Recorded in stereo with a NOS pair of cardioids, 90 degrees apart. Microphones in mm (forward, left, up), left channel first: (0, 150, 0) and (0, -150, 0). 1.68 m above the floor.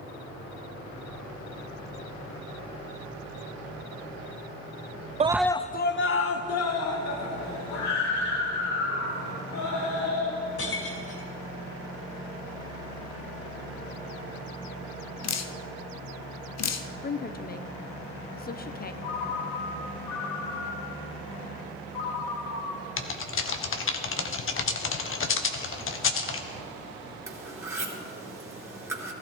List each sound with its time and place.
5.2 s a scream: 25° right, 0.5 m; by 10.4 s 70° left, 5 m
10.6 s breaking glass: 50° left, 4 m
15.2 s dripping: 60° left, 0.9 m
17.0 s a woman speaking: 30° left, 0.9 m
19.0 s a ringtone: 65° left, 1.6 m
23.0 s typing on a keyboard: 45° left, 1.4 m
27.3 s cutlery clinking: 10° right, 3 m